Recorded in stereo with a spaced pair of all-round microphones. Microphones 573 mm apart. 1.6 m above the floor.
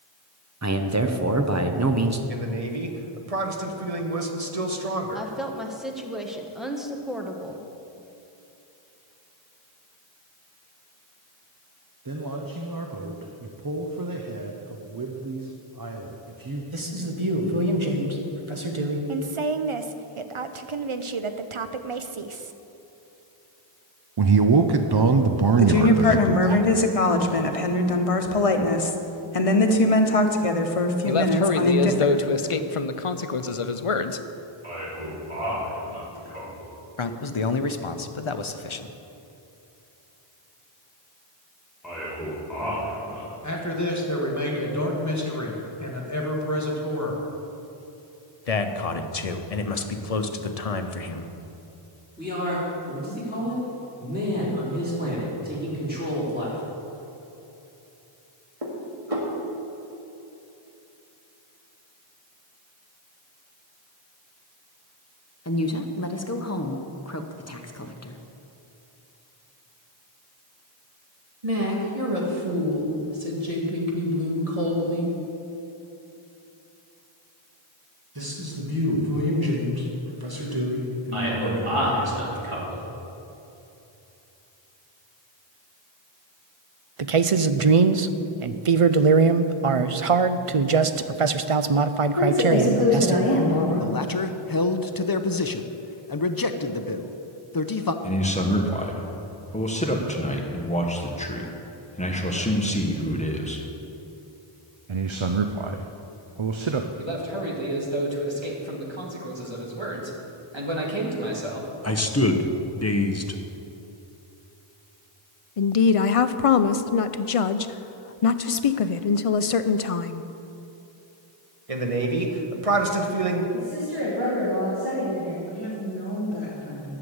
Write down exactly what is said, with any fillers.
I am therefore by no means. In the Navy, the Protestant feeling was still stronger. I felt my situation unsupportable. Then launching our boat, we pulled for the head of Whidley's Island. If you... This is the view of William James, Professor Dewey. In saying this, it ought to convince you that the topic may cease. When he awoke at dawn, the barnyard... The junior partner murmured his acknowledgement of Henry Dunbar's politeness, and then the two men talked together for a few he minutes. He left hurriedly as though to escape from the consequences of his words. I hope I not come. That was the only response, but that was sufficient. After this, there remained a dark mystery and an ever-present horror. Dad caught it too, and it must be close to the time for him. We are, what does he call it? Man on his planet, taking control of life. Anjuta, let us go home, croaked the tax collector. Mag, you're a fool, said J P P Bloom coldly. This is the view of William James, Professor Dewey. I hope I is not the cover. The cases of dreams and fever delirium are hard to adjust to Professor Stout's modified criterion. The latter held to their position and rejected the bill. Thirty-five. And his son replied, I will sit up tonight and watch the tree, and I shall soon see who it is. And his son replied, I will sit up. He left hurriedly as though to escape from the consequences of his words, and when I came to myself, I stood, dazed. Indeed, I have promised not to judge, not to speak of it until a certain time. In the Navy, the Protestant feeling...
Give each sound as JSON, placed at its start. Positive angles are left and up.
{"t": 0.6, "sound": "a man speaking", "side_deg": -30, "distance_m": 0.8}
{"t": 2.3, "sound": "a man speaking", "side_deg": -75, "distance_m": 1.3}
{"t": 5.1, "sound": "a woman speaking", "side_deg": 0, "distance_m": 1.2}
{"t": 12.1, "sound": "a man speaking", "side_deg": -35, "distance_m": 0.8}
{"t": 16.7, "sound": "a man speaking", "side_deg": -55, "distance_m": 1.6}
{"t": 19.1, "sound": "a woman speaking", "side_deg": -60, "distance_m": 0.7}
{"t": 24.2, "sound": "a man speaking", "side_deg": -45, "distance_m": 0.6}
{"t": 25.6, "sound": "a woman speaking", "side_deg": 70, "distance_m": 1.0}
{"t": 31.1, "sound": "a man speaking", "side_deg": 60, "distance_m": 0.7}
{"t": 34.6, "sound": "a man speaking", "side_deg": -55, "distance_m": 4.5}
{"t": 37.0, "sound": "a man speaking", "side_deg": 55, "distance_m": 0.7}
{"t": 41.8, "sound": "a man speaking", "side_deg": 0, "distance_m": 2.5}
{"t": 43.4, "sound": "a man speaking", "side_deg": 30, "distance_m": 1.6}
{"t": 48.5, "sound": "a man speaking", "side_deg": 80, "distance_m": 0.9}
{"t": 52.2, "sound": "a man speaking", "side_deg": -15, "distance_m": 4.0}
{"t": 58.6, "sound": "dishes clattering", "side_deg": -70, "distance_m": 2.0}
{"t": 65.5, "sound": "a woman speaking", "side_deg": 25, "distance_m": 0.9}
{"t": 71.4, "sound": "a woman speaking", "side_deg": -85, "distance_m": 2.5}
{"t": 78.2, "sound": "a man speaking", "side_deg": -40, "distance_m": 2.0}
{"t": 81.1, "sound": "a man speaking", "side_deg": -60, "distance_m": 3.0}
{"t": 87.0, "sound": "a man speaking", "side_deg": -60, "distance_m": 0.6}
{"t": 92.2, "sound": "a woman speaking", "side_deg": 40, "distance_m": 1.6}
{"t": 93.8, "sound": "a man speaking", "side_deg": 40, "distance_m": 0.6}
{"t": 98.0, "sound": "a man speaking", "side_deg": 10, "distance_m": 1.3}
{"t": 104.9, "sound": "a man speaking", "side_deg": -55, "distance_m": 0.6}
{"t": 107.0, "sound": "a man speaking", "side_deg": -50, "distance_m": 2.0}
{"t": 111.8, "sound": "a man speaking", "side_deg": 25, "distance_m": 0.9}
{"t": 115.6, "sound": "a woman speaking", "side_deg": 65, "distance_m": 0.6}
{"t": 121.7, "sound": "a man speaking", "side_deg": -70, "distance_m": 1.4}
{"t": 123.5, "sound": "a woman speaking", "side_deg": -40, "distance_m": 2.0}
{"t": 125.5, "sound": "a woman speaking", "side_deg": 20, "distance_m": 2.0}